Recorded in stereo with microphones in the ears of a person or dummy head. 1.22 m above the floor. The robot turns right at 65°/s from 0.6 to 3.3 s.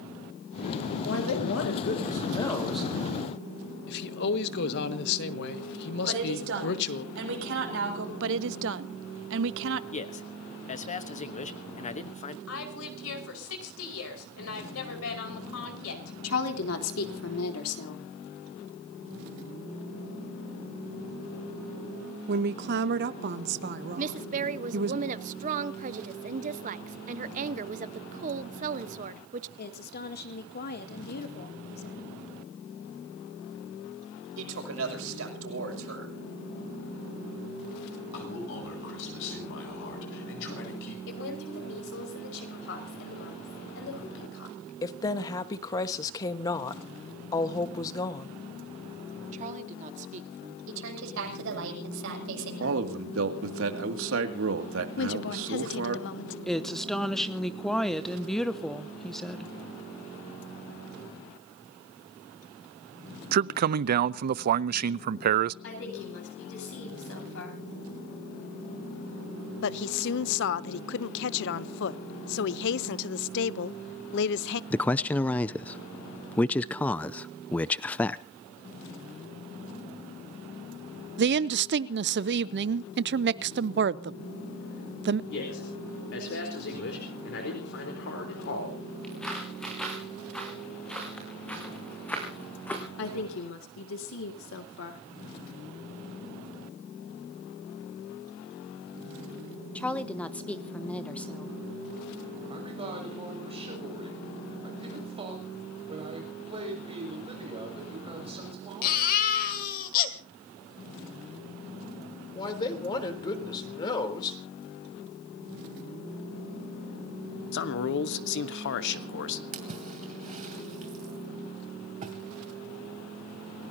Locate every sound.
1.0 s a man speaking: 70° left, 2 m; by 2.9 s 170° right, 2 m
3.9 s a man speaking: 65° left (ahead or behind), 1.8 m
6.0 s a woman speaking: 80° right, 6.5 m
8.2 s a woman speaking: 65° right (ahead or behind), 1.1 m
9.9 s a man speaking: 35° left (ahead or behind), 1.0 m
12.5 s a woman speaking: 85° left, 5 m
16.2 s a woman speaking: 80° left, 3.5 m
22.3 s a woman speaking: 60° right (ahead or behind), 1.2 m
24.0 s a woman speaking: 40° right (ahead or behind), 1.1 m
29.6 s a woman speaking: 50° left (ahead or behind), 2.0 m
34.4 s a man speaking: 70° right (ahead or behind), 6 m
38.1 s a man speaking: 75° left (ahead or behind), 9 m
41.1 s a woman speaking: 70° left (ahead or behind), 5.5 m
44.8 s a woman speaking: 25° left (ahead or behind), 1.3 m
49.3 s a woman speaking: 35° right (ahead or behind), 2 m
50.7 s a woman speaking: 80° right, 7 m
52.6 s a man speaking: 70° right (ahead or behind), 2 m
55.0 s a woman speaking: 65° left (ahead or behind), 0.9 m
56.5 s a woman speaking: centre (ahead or behind), 1.0 m
63.3 s a man speaking: 55° right (ahead or behind), 0.6 m
65.6 s a woman speaking: 80° left, 9.5 m
69.6 s a woman speaking: 65° left (ahead or behind), 0.7 m
74.7 s a man speaking: 15° left (ahead or behind), 0.5 m
81.2 s a man speaking: 55° right (ahead or behind), 0.5 m
85.3 s a man speaking: 70° left (ahead or behind), 4 m
89.0 s footsteps: centre (ahead or behind), 7.5 m; by 92.8 s 5° left (ahead or behind), 4.5 m
93.0 s a woman speaking: 75° left (ahead or behind), 2 m
99.8 s a woman speaking: 5° left (ahead or behind), 1.2 m
102.5 s a man speaking: 35° right (ahead or behind), 6 m
108.8 s a baby crying: 50° left (ahead or behind), 1.8 m
112.3 s a man speaking: 30° left (ahead or behind), 3.5 m
117.5 s a man speaking: 60° left (ahead or behind), 1.1 m
119.5 s a splash: 45° right (ahead or behind), 2.5 m